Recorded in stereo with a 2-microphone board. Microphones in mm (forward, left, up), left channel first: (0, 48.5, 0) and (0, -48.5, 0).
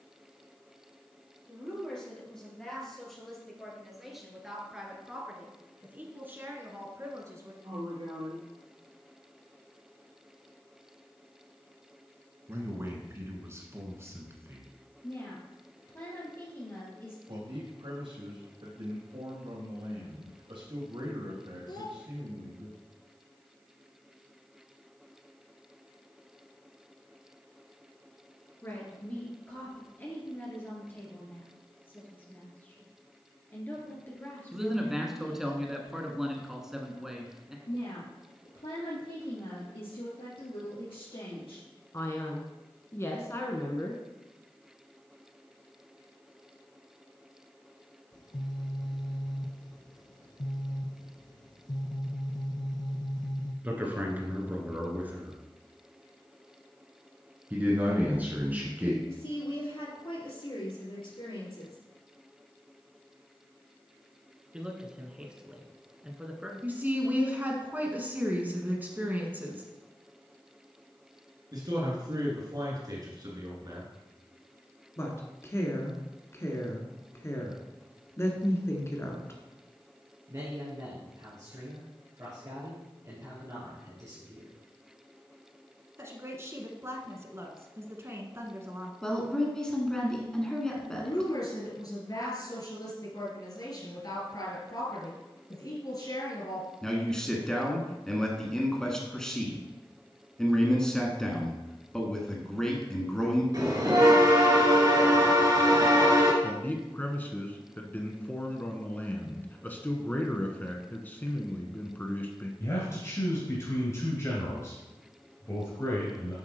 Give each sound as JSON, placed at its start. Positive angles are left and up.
{"t": 1.5, "sound": "a woman speaking", "side_deg": 10, "distance_m": 3.5}
{"t": 7.6, "sound": "a woman speaking", "side_deg": -65, "distance_m": 3.0}
{"t": 12.5, "sound": "a man speaking", "side_deg": -30, "distance_m": 1.5}
{"t": 15.0, "sound": "a woman speaking", "side_deg": 25, "distance_m": 4.0}
{"t": 17.3, "sound": "a man speaking", "side_deg": -70, "distance_m": 3.5}
{"t": 21.7, "sound": "a child speaking", "side_deg": 45, "distance_m": 1.0}
{"t": 28.6, "sound": "a woman speaking", "side_deg": 20, "distance_m": 2.5}
{"t": 34.5, "sound": "a man speaking", "side_deg": -5, "distance_m": 1.3}
{"t": 37.7, "sound": "a woman speaking", "side_deg": 70, "distance_m": 3.0}
{"t": 41.9, "sound": "a man speaking", "side_deg": 30, "distance_m": 1.1}
{"t": 48.1, "sound": "a phone buzzing", "side_deg": 45, "distance_m": 1.0}
{"t": 53.6, "sound": "a man speaking", "side_deg": -20, "distance_m": 1.4}
{"t": 57.5, "sound": "a man speaking", "side_deg": -20, "distance_m": 1.4}
{"t": 59.0, "sound": "a woman speaking", "side_deg": 65, "distance_m": 3.5}
{"t": 64.5, "sound": "a man speaking", "side_deg": -10, "distance_m": 1.4}
{"t": 66.6, "sound": "a woman speaking", "side_deg": -20, "distance_m": 1.6}
{"t": 71.5, "sound": "a man speaking", "side_deg": -45, "distance_m": 2.0}
{"t": 75.0, "sound": "a woman speaking", "side_deg": 30, "distance_m": 1.5}
{"t": 80.3, "sound": "a man speaking", "side_deg": -35, "distance_m": 3.5}
{"t": 86.0, "sound": "a woman speaking", "side_deg": -30, "distance_m": 1.3}
{"t": 89.0, "sound": "a woman speaking", "side_deg": 5, "distance_m": 1.6}
{"t": 90.9, "sound": "a woman speaking", "side_deg": 45, "distance_m": 2.5}
{"t": 96.8, "sound": "a man speaking", "side_deg": 5, "distance_m": 1.5}
{"t": 103.5, "sound": "a bell", "side_deg": -40, "distance_m": 1.8}
{"t": 106.4, "sound": "a man speaking", "side_deg": 20, "distance_m": 1.0}
{"t": 112.6, "sound": "a man speaking", "side_deg": 30, "distance_m": 2.0}